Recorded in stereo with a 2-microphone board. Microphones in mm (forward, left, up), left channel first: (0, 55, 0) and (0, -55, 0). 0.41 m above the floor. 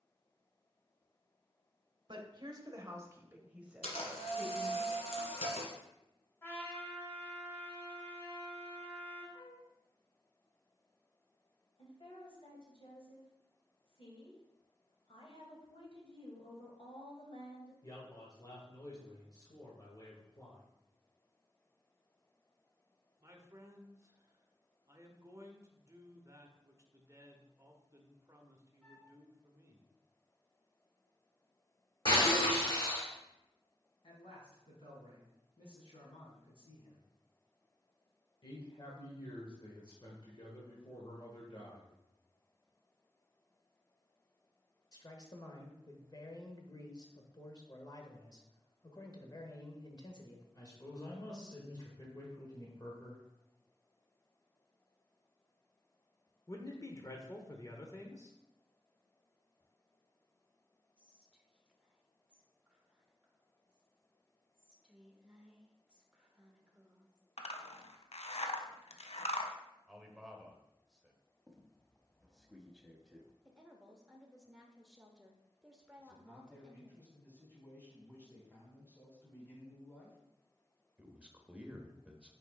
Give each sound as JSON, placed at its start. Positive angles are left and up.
{"t": 2.1, "sound": "a woman speaking", "side_deg": -50, "distance_m": 1.3}
{"t": 3.8, "sound": "a camera shutter", "side_deg": 85, "distance_m": 1.8}
{"t": 6.4, "sound": "a trumpet", "side_deg": 25, "distance_m": 1.7}
{"t": 9.3, "sound": "a flute", "side_deg": 50, "distance_m": 1.0}
{"t": 11.8, "sound": "a woman speaking", "side_deg": 60, "distance_m": 2.5}
{"t": 17.8, "sound": "a man speaking", "side_deg": 40, "distance_m": 2.0}
{"t": 23.2, "sound": "a man speaking", "side_deg": -30, "distance_m": 1.0}
{"t": 28.8, "sound": "a flute", "side_deg": 15, "distance_m": 3.5}
{"t": 32.0, "sound": "breaking glass", "side_deg": 60, "distance_m": 3.5}
{"t": 34.0, "sound": "a man speaking", "side_deg": 65, "distance_m": 3.0}
{"t": 38.4, "sound": "a man speaking", "side_deg": 45, "distance_m": 1.4}
{"t": 44.9, "sound": "a man speaking", "side_deg": 40, "distance_m": 1.2}
{"t": 50.5, "sound": "a man speaking", "side_deg": 35, "distance_m": 1.4}
{"t": 56.5, "sound": "a man speaking", "side_deg": 35, "distance_m": 0.9}
{"t": 61.0, "sound": "whispering", "side_deg": -10, "distance_m": 1.0}
{"t": 67.4, "sound": "a zipper", "side_deg": 85, "distance_m": 0.7}
{"t": 69.9, "sound": "a man speaking", "side_deg": -5, "distance_m": 1.4}
{"t": 71.5, "sound": "a squeak", "side_deg": 0, "distance_m": 0.9}
{"t": 73.5, "sound": "a woman speaking", "side_deg": 0, "distance_m": 0.9}
{"t": 76.0, "sound": "a man speaking", "side_deg": 25, "distance_m": 3.0}
{"t": 81.0, "sound": "a man speaking", "side_deg": -10, "distance_m": 1.1}